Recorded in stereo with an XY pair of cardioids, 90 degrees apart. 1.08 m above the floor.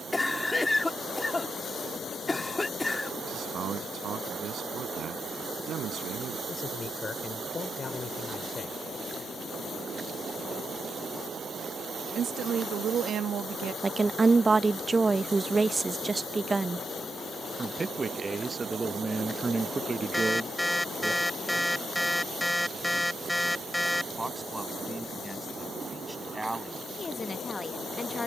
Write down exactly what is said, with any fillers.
follow to talk or this or that, demonstrating. This is me, Kirk, and don't doubt anything I say. Instantly, the little animal began like an unbodied joy whose race has just begun. From Pickwick, eh? Said the little man, turning quickly to Joe. Foxglove leaned against the bleached alley. He is an Italian, and charged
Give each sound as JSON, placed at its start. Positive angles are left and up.
{"t": 0.1, "sound": "a cough", "azimuth_deg": 20}
{"t": 3.2, "sound": "a man speaking", "azimuth_deg": -70}
{"t": 6.5, "sound": "a man speaking", "azimuth_deg": 40}
{"t": 12.2, "sound": "a woman speaking", "azimuth_deg": -70}
{"t": 13.8, "sound": "a woman speaking", "azimuth_deg": -30}
{"t": 17.6, "sound": "a man speaking", "azimuth_deg": -30}
{"t": 20.1, "sound": "an alarm", "azimuth_deg": 10}
{"t": 24.2, "sound": "a man speaking", "azimuth_deg": -10}
{"t": 27.0, "sound": "a woman speaking", "azimuth_deg": 35}